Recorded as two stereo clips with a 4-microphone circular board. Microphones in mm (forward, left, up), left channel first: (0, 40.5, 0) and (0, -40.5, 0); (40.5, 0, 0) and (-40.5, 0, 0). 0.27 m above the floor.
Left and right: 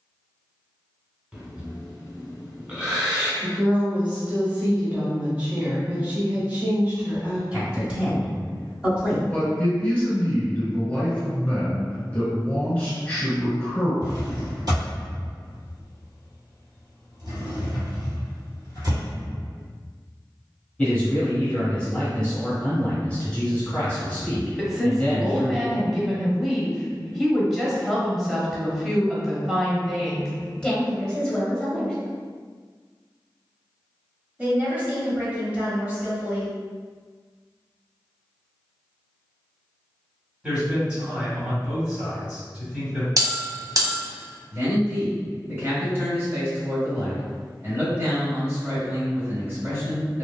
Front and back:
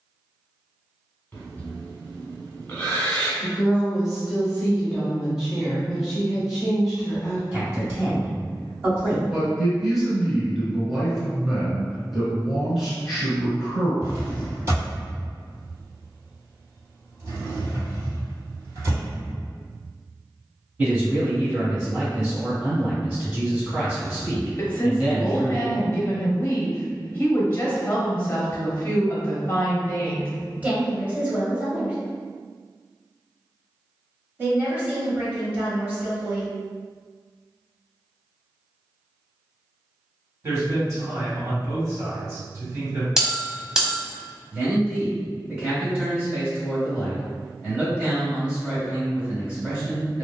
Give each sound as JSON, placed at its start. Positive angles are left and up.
{"t": 1.3, "sound": "breathing", "azimuth_deg": -35, "distance_m": 1.2}
{"t": 3.4, "sound": "a woman speaking", "azimuth_deg": -100, "distance_m": 0.9}
{"t": 7.5, "sound": "a man speaking", "azimuth_deg": -155, "distance_m": 1.7}
{"t": 9.3, "sound": "a man speaking", "azimuth_deg": 100, "distance_m": 1.5}
{"t": 14.0, "sound": "a drawer", "azimuth_deg": -125, "distance_m": 1.9}
{"t": 20.8, "sound": "a man speaking", "azimuth_deg": 140, "distance_m": 1.4}
{"t": 24.6, "sound": "a woman speaking", "azimuth_deg": 10, "distance_m": 1.0}
{"t": 30.6, "sound": "a woman speaking", "azimuth_deg": 150, "distance_m": 0.9}
{"t": 34.4, "sound": "a woman speaking", "azimuth_deg": -140, "distance_m": 1.1}
{"t": 40.4, "sound": "a man speaking", "azimuth_deg": -160, "distance_m": 1.8}
{"t": 43.2, "sound": "a bell", "azimuth_deg": -100, "distance_m": 0.8}
{"t": 44.5, "sound": "a man speaking", "azimuth_deg": -120, "distance_m": 1.6}